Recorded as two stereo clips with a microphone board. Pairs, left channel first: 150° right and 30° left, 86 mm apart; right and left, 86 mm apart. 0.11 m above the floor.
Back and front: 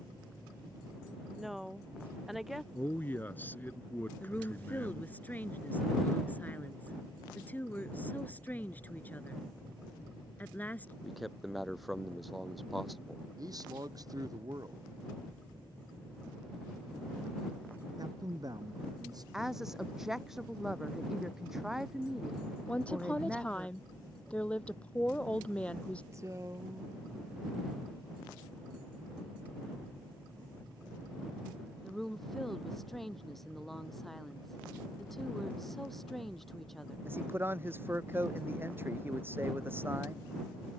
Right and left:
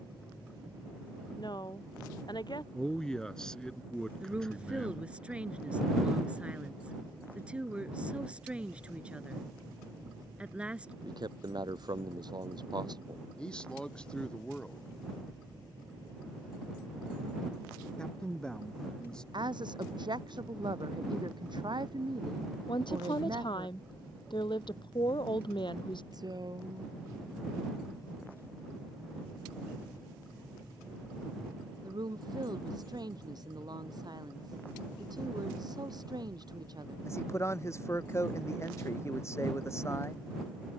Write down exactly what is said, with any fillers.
No. And I guess... Oh yes, it would, The room countryman. filled with strangeness in the long silence. The two were so strange to each other. At last... We kept the matter from them as long as possible. He slogs through the world. Captain Baum. As this objectionable lover had either contrived a meeting... Once upon a time, her. there lived a poor old man whose... So... The room filled with strangeness in the long silence. The two were so strange to each other. As he put on his fur coat in the entry, he would say with a sigh,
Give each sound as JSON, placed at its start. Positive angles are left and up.
{"t": 1.4, "sound": "a woman speaking", "azimuth_deg": -60}
{"t": 2.7, "sound": "a man speaking", "azimuth_deg": -160}
{"t": 4.2, "sound": "a woman speaking", "azimuth_deg": 155}
{"t": 11.0, "sound": "a man speaking", "azimuth_deg": 120}
{"t": 13.4, "sound": "a man speaking", "azimuth_deg": -10}
{"t": 18.0, "sound": "a man speaking", "azimuth_deg": -10}
{"t": 19.3, "sound": "a woman speaking", "azimuth_deg": 115}
{"t": 22.7, "sound": "a woman speaking", "azimuth_deg": -75}
{"t": 26.1, "sound": "a woman speaking", "azimuth_deg": 75}
{"t": 31.8, "sound": "a woman speaking", "azimuth_deg": 125}
{"t": 37.0, "sound": "a man speaking", "azimuth_deg": -35}